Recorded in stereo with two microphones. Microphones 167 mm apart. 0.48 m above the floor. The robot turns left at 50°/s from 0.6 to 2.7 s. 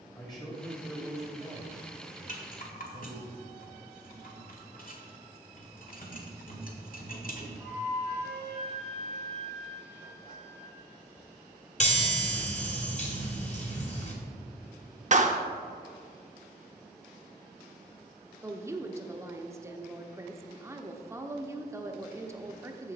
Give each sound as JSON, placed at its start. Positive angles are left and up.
{"t": 0.1, "sound": "a man speaking", "azimuth_deg": 0, "distance_m": 2.5}
{"t": 2.3, "sound": "a rattle", "side_deg": 50, "distance_m": 1.6}
{"t": 7.6, "sound": "a flute", "side_deg": 0, "distance_m": 3.5}
{"t": 11.8, "sound": "a chime", "side_deg": 45, "distance_m": 1.7}
{"t": 15.1, "sound": "a clap", "side_deg": -45, "distance_m": 0.7}
{"t": 18.4, "sound": "a woman speaking", "side_deg": -15, "distance_m": 0.8}